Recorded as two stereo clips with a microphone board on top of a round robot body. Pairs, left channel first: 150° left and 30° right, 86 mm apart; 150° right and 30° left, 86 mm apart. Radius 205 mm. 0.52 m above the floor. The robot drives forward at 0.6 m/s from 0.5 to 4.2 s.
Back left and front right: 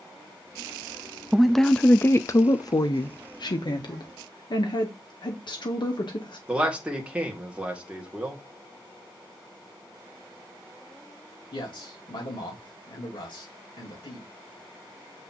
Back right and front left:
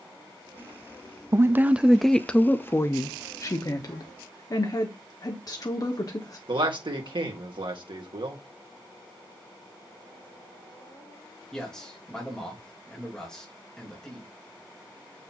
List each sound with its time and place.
1.3 s a woman speaking: 45° left, 0.8 m; by 6.4 s 170° left, 1.7 m
6.5 s a man speaking: 45° left, 2 m
11.5 s a man speaking: 125° left, 3.5 m